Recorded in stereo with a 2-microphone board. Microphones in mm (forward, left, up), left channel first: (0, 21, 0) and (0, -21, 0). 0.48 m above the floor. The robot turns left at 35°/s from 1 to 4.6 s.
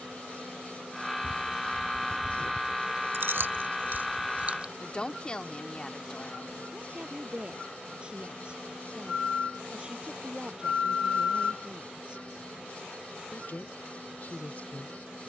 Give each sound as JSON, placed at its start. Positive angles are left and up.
{"t": 3.1, "sound": "chewing", "side_deg": -70}
{"t": 4.8, "sound": "a woman speaking", "side_deg": 20}
{"t": 6.7, "sound": "a woman speaking", "side_deg": -25}
{"t": 13.3, "sound": "a woman speaking", "side_deg": 50}